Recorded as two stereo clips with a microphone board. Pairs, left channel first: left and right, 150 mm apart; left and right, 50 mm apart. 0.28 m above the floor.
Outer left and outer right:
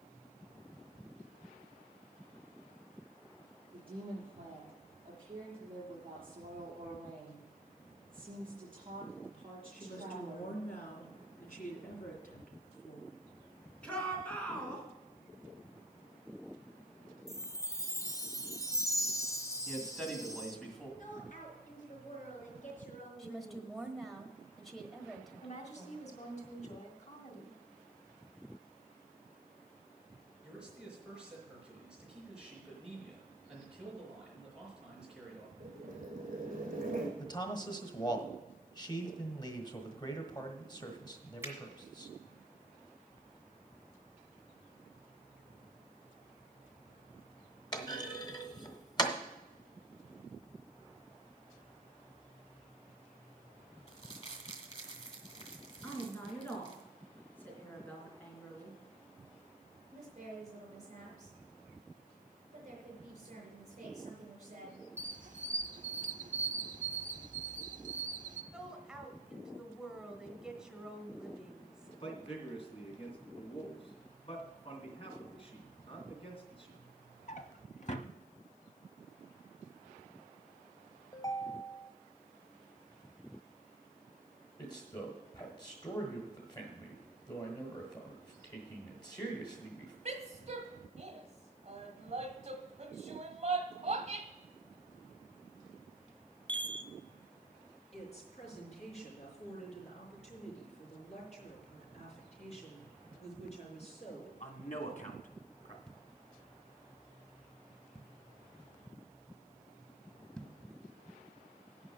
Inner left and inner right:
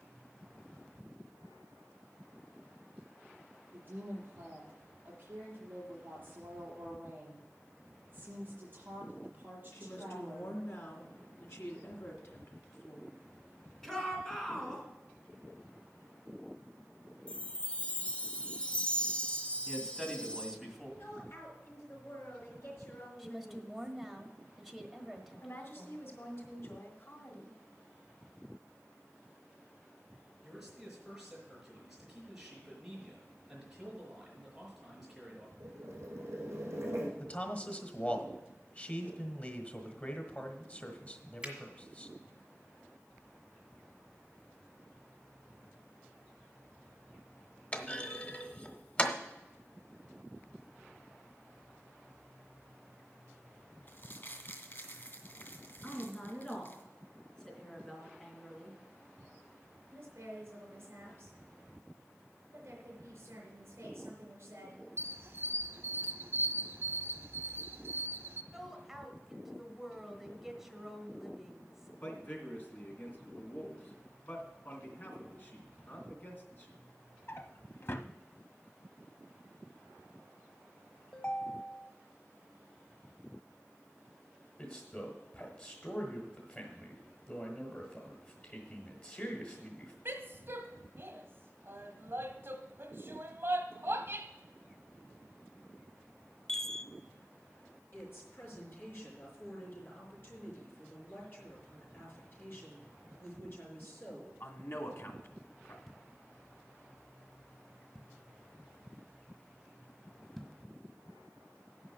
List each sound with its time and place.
3.7 s a woman speaking: 35° right (ahead or behind), 6 m
9.7 s a woman speaking: 65° left (ahead or behind), 2 m
13.8 s a shout: 10° left (ahead or behind), 3 m
17.3 s a chime: 25° left (ahead or behind), 0.8 m
19.7 s a man speaking: 5° left (ahead or behind), 2.5 m
21.0 s a woman speaking: 60° left (ahead or behind), 5 m
23.2 s a woman speaking: centre (ahead or behind), 1.3 m
25.4 s a woman speaking: 50° left (ahead or behind), 2.5 m
30.4 s a man speaking: 5° right (ahead or behind), 5 m
35.6 s boiling: 55° right (ahead or behind), 4.5 m
37.2 s a man speaking: 30° left (ahead or behind), 1.4 m
41.4 s a finger snap: 15° right (ahead or behind), 1.8 m
47.7 s a clunk: 30° left (ahead or behind), 1.2 m
53.9 s crumpling: 45° left (ahead or behind), 2 m
55.8 s a woman speaking: 15° left (ahead or behind), 3.5 m
59.9 s a woman speaking: 50° right (ahead or behind), 5 m
65.0 s a squeak: 55° right (ahead or behind), 0.6 m
68.5 s a woman speaking: 5° right (ahead or behind), 1.4 m
72.0 s a man speaking: 40° left (ahead or behind), 2.5 m
77.3 s a drawer: 55° left (ahead or behind), 0.6 m
81.1 s a ringtone: 25° left (ahead or behind), 0.6 m
84.6 s a man speaking: 30° left (ahead or behind), 1.5 m
90.0 s a woman speaking: 50° right (ahead or behind), 1.3 m
96.5 s a chime: 10° left (ahead or behind), 0.7 m
97.9 s a woman speaking: 45° left (ahead or behind), 5 m
104.4 s a man speaking: 60° left (ahead or behind), 2.0 m
105.9 s a thud: 5° left (ahead or behind), 0.8 m